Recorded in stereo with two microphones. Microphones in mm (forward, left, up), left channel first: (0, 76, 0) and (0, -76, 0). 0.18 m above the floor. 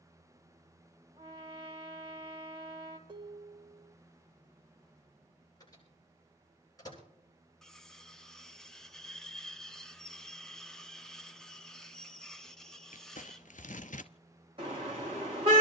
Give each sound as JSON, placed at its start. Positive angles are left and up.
{"t": 1.1, "sound": "a trumpet", "side_deg": -35, "distance_m": 2.0}
{"t": 3.1, "sound": "dishes clattering", "side_deg": -35, "distance_m": 1.3}
{"t": 5.6, "sound": "a microwave", "side_deg": 30, "distance_m": 9.5}
{"t": 7.6, "sound": "cutlery clinking", "side_deg": 5, "distance_m": 0.7}
{"t": 12.9, "sound": "crumpling", "side_deg": 65, "distance_m": 0.6}
{"t": 14.6, "sound": "a car horn", "side_deg": -40, "distance_m": 6.5}